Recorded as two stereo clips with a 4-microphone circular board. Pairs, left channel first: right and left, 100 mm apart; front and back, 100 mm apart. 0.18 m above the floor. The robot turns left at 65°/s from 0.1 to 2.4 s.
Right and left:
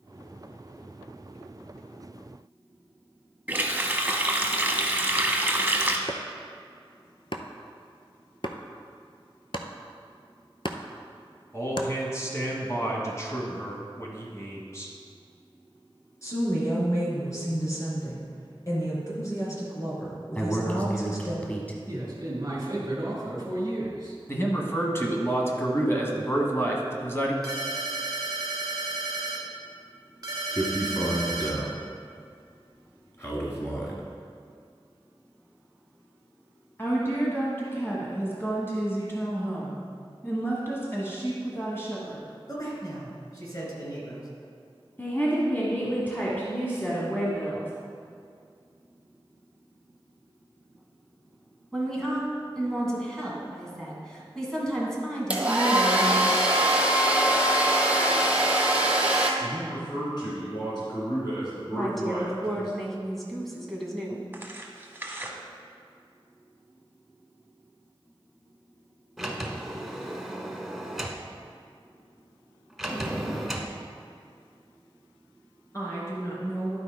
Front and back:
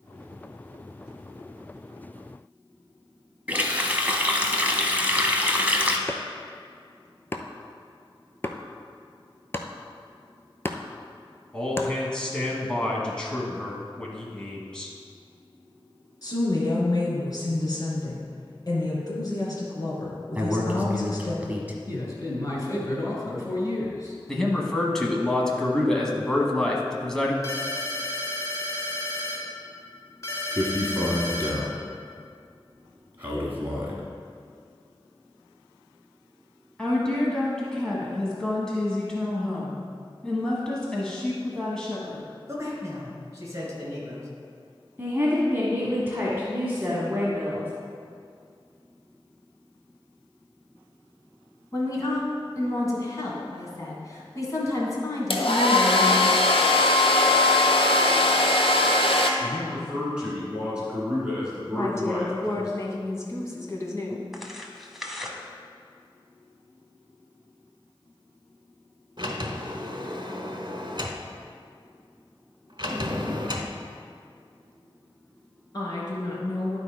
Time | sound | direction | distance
3.5 | a running tap | 135° left | 0.8 m
6.1 | chopping | 65° right | 0.6 m
11.5 | a man speaking | 70° right | 1.3 m
16.2 | a woman speaking | 40° right | 2.5 m
20.4 | a man speaking | 135° right | 1.0 m
21.9 | a man speaking | 40° left | 2 m
24.3 | a man speaking | 75° right | 1.0 m
27.4 | a ringtone | 50° left | 1.7 m
30.5 | a man speaking | 130° right | 1.2 m
36.8 | a woman speaking | 70° right | 1.4 m
42.5 | a man speaking | 125° right | 2.5 m
45.0 | a woman speaking | 135° right | 1.3 m
51.7 | a woman speaking | 10° right | 1.9 m
55.3 | a hair dryer | 15° left | 1.0 m
59.4 | a man speaking | 100° right | 2.5 m
61.7 | a woman speaking | 5° right | 1.3 m
64.3 | tearing paper | 95° left | 0.9 m
69.2 | a sliding door | straight behind | 0.9 m
75.7 | a woman speaking | 35° right | 3 m